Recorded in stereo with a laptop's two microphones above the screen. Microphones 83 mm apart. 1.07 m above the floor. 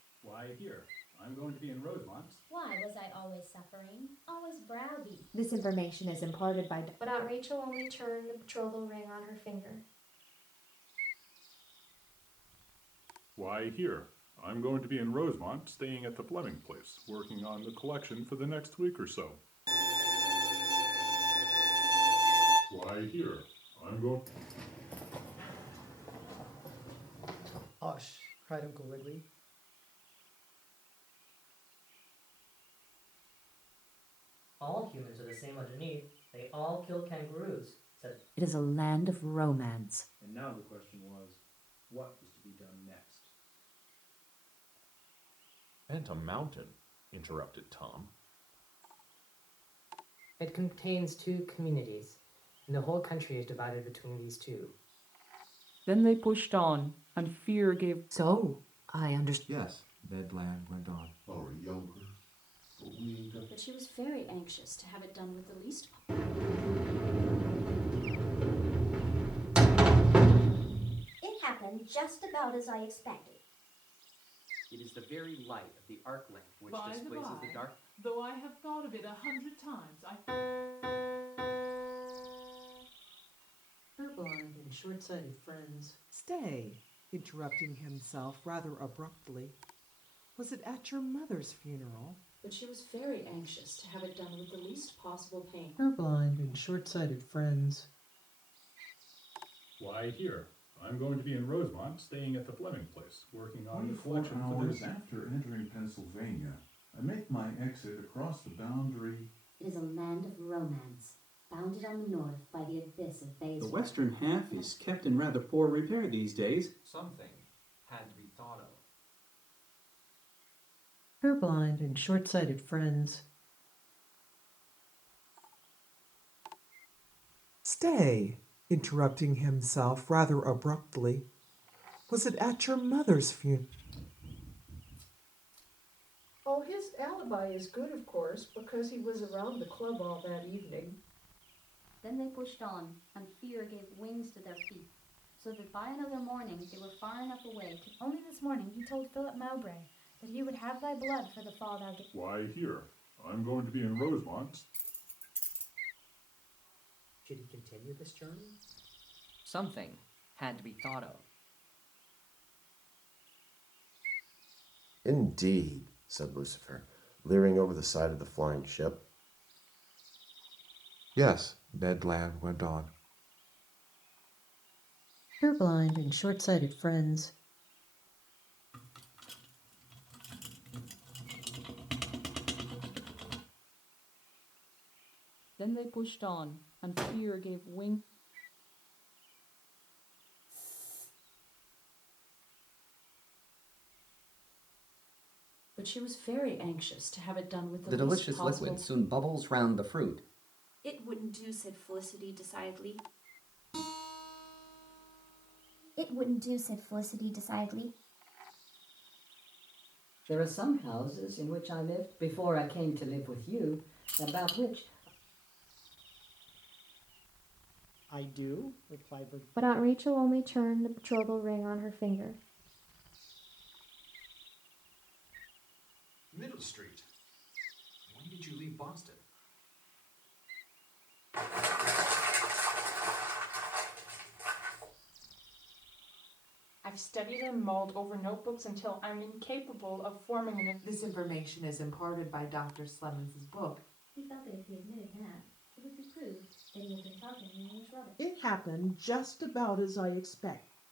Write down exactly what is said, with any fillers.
Why, here. I'm going to be in Rosemont. Why was I always suffering? Always browbeat. This information is imparted by... But Aunt Rachel only turned the betrothal ring on her finger. Why, here. I'm going to be in Rosemont, staying at the Fleming place, working on the collection for the next week or so. Why, here. I'm going... Hush, cried Uncle Wiggily. All humans are the same underneath. They all kill kangaroos, said... It is a land of romance. And now the question was, what was to be done next? Phantom Mountain, interrupted Tom. It contains two communities, and the whole country is divided between these two. Then they pushed on, and fear gave... So, I understand. Yes, Bedland went on. Our younger... But she was very anxious to have it done with the least. It happened just about as I expected. It is the very light of the arc lamp which by displaces the, by, the dark. Though I have thought of it a hundred times, I. Herborn and short-sighted friends. Stay, interrupting himself rather abruptly. Was it at your mother's funeral? But she was very anxious to have it done with the least possible pain. Purblind and short-sighted friends. Why, here. I'm going to be in Rosemont, staying at the Fleming place, working on the collection for this. After entering Pennsylvania, I make my exit across the boundary. It is a land of romance, bounded on the north by the abyss of Bayswater. The western half is kept in rather poor repair these days. Something had to be thought of. Purblind and short-sighted friends. Stay, interrupting himself rather abruptly. Was it at your mother's funeral? Oh, his alibi is good, of course, because he was around the club all that evening. Then they pushed on, and fear gave wings to their feet, so that by another morning they were far enough away to... Only this morning he told Philip Mowbray that he would have thy blood for the fall thou didst. Why, here. I'm going to be in Rosemont. Should he continue this journey? Something had to be thought of. Indeed, said Lucifer, leering over the side of the flying ship. Yes, Bedland went on. Purblind and short-sighted friends. Then they pushed on, and fear gave wing. But she was very anxious to have it done with the, the delicious possible. Liquid soon bubbles round the fruit. It wouldn't do, said Felicity decidedly. It wouldn't do, said Felicity decidedly. There are some houses in which I lived before I came to live with you, about which... I do, replied Virginia. But Aunt Rachel only turned the betrothal ring on her finger. Middle Street. When did you leave Boston? I've studied and mulled over notebooks until I'm incapable of forming an... This information is imparted by Doctor Slemons' book. He felt that if he admitted that, it would be proved that he had been talking English rubbish. It happened just about as I expect.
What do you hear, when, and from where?
0.2 s a man speaking: 35° left (ahead or behind), 1.8 m
2.5 s a woman speaking: 70° left (ahead or behind), 1.3 m
5.3 s a woman speaking: 55° left (ahead or behind), 0.7 m
7.0 s a woman speaking: centre (ahead or behind), 3.5 m
13.4 s a man speaking: 25° right (ahead or behind), 0.9 m
19.7 s a violin: 55° right (ahead or behind), 2 m
22.7 s a man speaking: 50° left (ahead or behind), 3 m
24.3 s footsteps: centre (ahead or behind), 1.4 m; by 27.7 s 50° left (ahead or behind), 3.5 m
27.8 s a man speaking: 5° right (ahead or behind), 0.8 m
34.6 s a man speaking: 10° left (ahead or behind), 4.5 m
38.4 s a woman speaking: 25° left (ahead or behind), 0.8 m
40.2 s a man speaking: 30° left (ahead or behind), 5 m
45.9 s a man speaking: 60° right (ahead or behind), 0.8 m
50.4 s a man speaking: 45° left (ahead or behind), 1.0 m
55.9 s a woman speaking: 20° right (ahead or behind), 0.7 m
58.1 s a woman speaking: 35° right (ahead or behind), 0.6 m
59.5 s a man speaking: 65° right (ahead or behind), 1.2 m
61.3 s a man speaking: 25° left (ahead or behind), 6 m
63.5 s a woman speaking: 45° left (ahead or behind), 3 m
66.1 s a sliding door: 10° right (ahead or behind), 1.6 m
71.2 s a woman speaking: 55° left (ahead or behind), 4.5 m
74.7 s a man speaking: 20° left (ahead or behind), 2 m
76.7 s a woman speaking: 20° left (ahead or behind), 1.7 m
80.3 s a piano: 25° left (ahead or behind), 3.5 m
84.0 s a woman speaking: 45° left (ahead or behind), 3.5 m
86.1 s a woman speaking: 15° right (ahead or behind), 0.7 m
92.4 s a woman speaking: 55° left (ahead or behind), 3.5 m
95.8 s a woman speaking: 50° left (ahead or behind), 0.9 m
99.8 s a man speaking: 70° left (ahead or behind), 3 m
103.7 s a man speaking: 70° left (ahead or behind), 2 m
109.6 s a woman speaking: centre (ahead or behind), 3 m
113.6 s a man speaking: 50° right (ahead or behind), 2.0 m
116.8 s a man speaking: 50° left (ahead or behind), 5 m
121.2 s a woman speaking: 20° left (ahead or behind), 1.0 m
127.7 s a woman speaking: 30° right (ahead or behind), 0.6 m
133.7 s chewing: 70° left (ahead or behind), 2.5 m
136.4 s a woman speaking: 55° left (ahead or behind), 4 m
142.0 s a woman speaking: 25° left (ahead or behind), 4.5 m
148.0 s a woman speaking: 25° left (ahead or behind), 0.9 m
152.1 s a man speaking: 45° left (ahead or behind), 1.7 m
154.7 s keys jangling: 25° left (ahead or behind), 1.0 m
157.2 s a man speaking: 10° right (ahead or behind), 3 m
159.5 s a man speaking: 5° right (ahead or behind), 1.0 m
165.1 s a man speaking: 40° right (ahead or behind), 0.8 m
171.2 s a man speaking: 55° right (ahead or behind), 0.6 m
175.4 s a woman speaking: 45° left (ahead or behind), 0.5 m
178.7 s a rattle: 5° right (ahead or behind), 1.0 m
185.6 s a woman speaking: 75° left (ahead or behind), 0.5 m
187.0 s a gunshot: 5° right (ahead or behind), 0.8 m
190.5 s a hiss: 50° left (ahead or behind), 3.5 m
195.8 s a woman speaking: 25° left (ahead or behind), 4.5 m
197.9 s a man speaking: 55° right (ahead or behind), 0.8 m
200.8 s a woman speaking: 5° left (ahead or behind), 3.5 m
203.7 s a guitar: 10° left (ahead or behind), 4.5 m
206.0 s a woman speaking: 35° right (ahead or behind), 0.6 m
210.3 s a man speaking: 25° left (ahead or behind), 1.9 m
214.1 s keys jangling: 20° left (ahead or behind), 1.6 m
218.1 s a man speaking: 60° left (ahead or behind), 0.9 m
219.6 s a woman speaking: 25° right (ahead or behind), 0.5 m
226.3 s a man speaking: 15° left (ahead or behind), 4.5 m
231.3 s crushing: 25° right (ahead or behind), 1.6 m
236.8 s a woman speaking: 35° left (ahead or behind), 3 m
240.8 s a woman speaking: 60° left (ahead or behind), 3.5 m
244.2 s a woman speaking: 40° left (ahead or behind), 6 m
248.2 s a woman speaking: 50° left (ahead or behind), 0.8 m